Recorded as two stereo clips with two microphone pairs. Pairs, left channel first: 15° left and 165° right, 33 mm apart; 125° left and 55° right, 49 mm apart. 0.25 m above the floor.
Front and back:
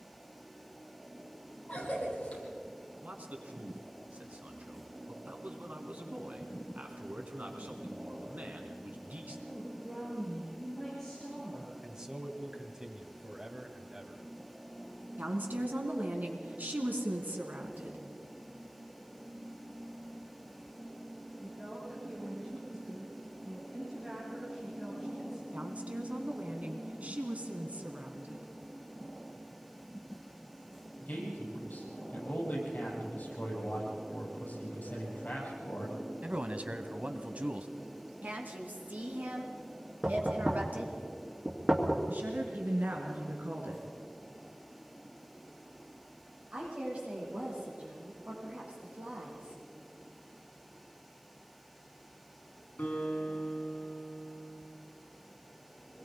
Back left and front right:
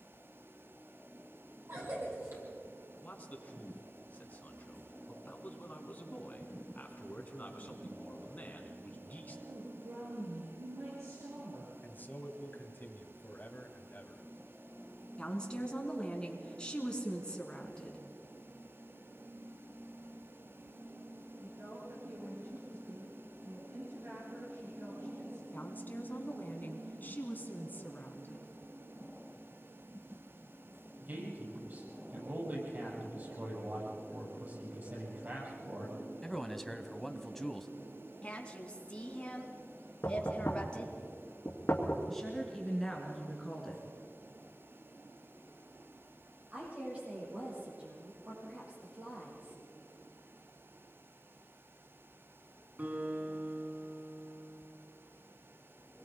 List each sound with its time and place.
1.7 s a cough: 35° right, 8.5 m
3.0 s a man speaking: 175° left, 3 m
9.5 s a woman speaking: 60° right, 5 m
11.8 s a man speaking: 140° left, 1.4 m
15.2 s a woman speaking: 165° right, 3 m
21.4 s a woman speaking: 80° right, 5.5 m
25.5 s a woman speaking: 165° left, 2.5 m
31.0 s a man speaking: 10° right, 9.5 m
36.2 s a man speaking: 155° right, 1.3 m
38.2 s a woman speaking: 170° right, 3 m
40.0 s knocking: 135° left, 2.5 m
42.1 s a woman speaking: 150° right, 3 m
46.5 s a woman speaking: 115° right, 9 m
52.8 s a guitar: 10° right, 9.5 m